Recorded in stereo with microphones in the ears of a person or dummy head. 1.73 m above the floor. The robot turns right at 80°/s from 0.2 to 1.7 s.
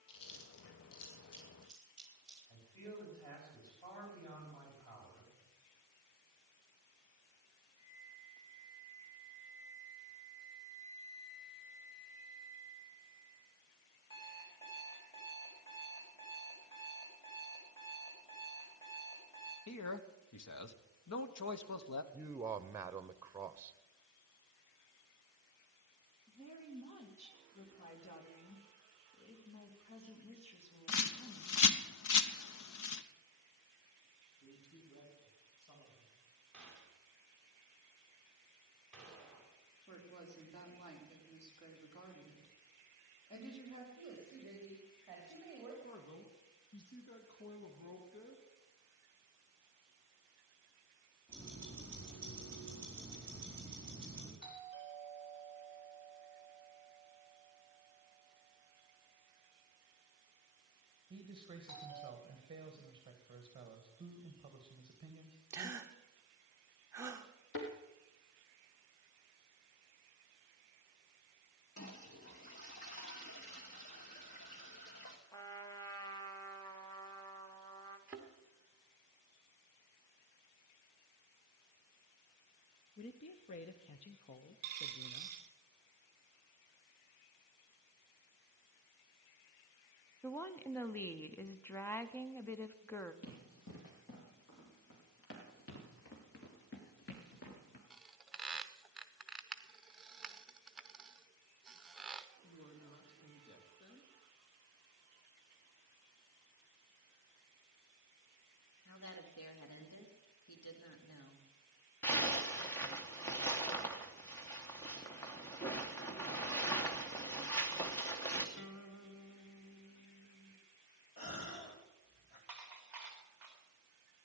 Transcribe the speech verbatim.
I feel the task is far beyond my power. Here, he says, no choice was left. You are mad on the cross. Very much, replied Dotterine, if my present mistress will come. Please be ready, Solomon. For it was in that light that Miss Grey regarded it. And did you have to look, did you? Had too many words for a vote. You see that coil of rope there? He disgraces himself and fails in respect for his fellows, who, in publishing his opinions, Would it be afraid of catching cold? Said Bruno. The one in the lead is dragging a bit of girth. You're not in debt, then? How that affair had ended, he did not know.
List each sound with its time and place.
0.1 s chewing: 30° left (ahead or behind), 3 m
2.5 s a man speaking: 15° left (ahead or behind), 8.5 m
7.8 s a flute: 65° left (ahead or behind), 3.5 m
14.1 s an alarm clock: 25° left (ahead or behind), 5.5 m
19.7 s a man speaking: 80° left, 1.1 m
22.1 s a man speaking: 15° right (ahead or behind), 0.7 m
26.3 s a woman speaking: 30° left (ahead or behind), 2.5 m
30.9 s a bird: 75° left (ahead or behind), 0.8 m
34.4 s a man speaking: 65° left (ahead or behind), 8.5 m
36.5 s a gunshot: centre (ahead or behind), 4 m
39.9 s a woman speaking: 25° left (ahead or behind), 4.5 m
44.0 s a woman speaking: 15° right (ahead or behind), 4.5 m
45.8 s a man speaking: 50° left (ahead or behind), 1.8 m
51.3 s ticking: 15° left (ahead or behind), 4.5 m
54.4 s a doorbell: 45° left (ahead or behind), 5 m
61.1 s a man speaking: 25° right (ahead or behind), 1.9 m
65.5 s a gasp: 15° right (ahead or behind), 1.3 m
67.5 s a thud: 55° left (ahead or behind), 3 m
71.8 s a toilet flushing: 30° left (ahead or behind), 1.2 m
75.3 s a trumpet: 15° left (ahead or behind), 1.6 m
78.1 s a thud: 5° right (ahead or behind), 1.3 m
83.0 s a man speaking: 35° left (ahead or behind), 0.6 m
84.6 s a dropped coin: 30° right (ahead or behind), 1.2 m
90.2 s a woman speaking: 10° left (ahead or behind), 0.7 m
93.2 s running footsteps: 65° left (ahead or behind), 4 m; by 97.8 s 25° left (ahead or behind), 1.8 m
97.9 s a squeak: centre (ahead or behind), 0.8 m
102.4 s a woman speaking: 25° left (ahead or behind), 2.5 m
108.8 s a woman speaking: 75° left (ahead or behind), 3 m
112.0 s a zipper: 10° left (ahead or behind), 1.1 m
118.6 s a guitar: 40° left (ahead or behind), 1.5 m
121.2 s a gasp: 35° left (ahead or behind), 2.5 m
122.5 s dishes clattering: 10° right (ahead or behind), 2.5 m